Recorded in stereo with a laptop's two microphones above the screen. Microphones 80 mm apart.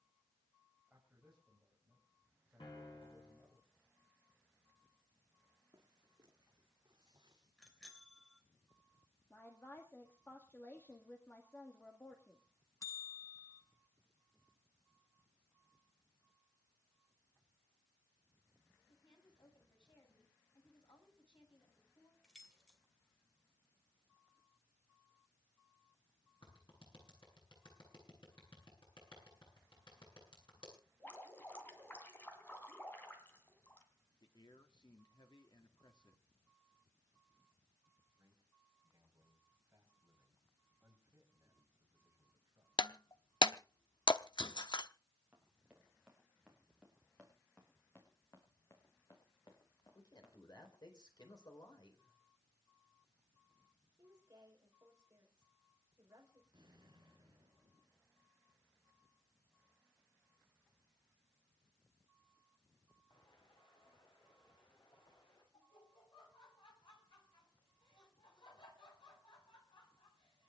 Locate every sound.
0.9 s a man speaking: 15° right (ahead or behind), 5 m
2.6 s a piano: 85° left, 7.5 m
5.7 s footsteps: 60° right (ahead or behind), 5 m
7.6 s a bicycle bell: 10° left (ahead or behind), 3.5 m
9.3 s a woman speaking: 25° left (ahead or behind), 1.8 m
12.8 s a bell: 40° left (ahead or behind), 2 m
18.9 s a woman speaking: 85° left, 7 m
22.2 s keys jangling: 10° left (ahead or behind), 2 m
26.4 s a clap: 80° left, 9.5 m
31.0 s dripping: 25° left (ahead or behind), 2.5 m
34.2 s a man speaking: 70° left (ahead or behind), 2.5 m
38.2 s a man speaking: 30° right (ahead or behind), 6 m
42.8 s breaking glass: 70° left (ahead or behind), 0.8 m
45.3 s running footsteps: 15° right (ahead or behind), 6 m; by 50.8 s 80° left, 5.5 m
50.0 s a man speaking: 65° left (ahead or behind), 4.5 m
54.0 s a woman speaking: 35° right (ahead or behind), 4.5 m
56.5 s an explosion: 70° right (ahead or behind), 6 m
63.1 s footsteps: 85° left, 8.5 m
65.5 s laughter: 85° left, 7 m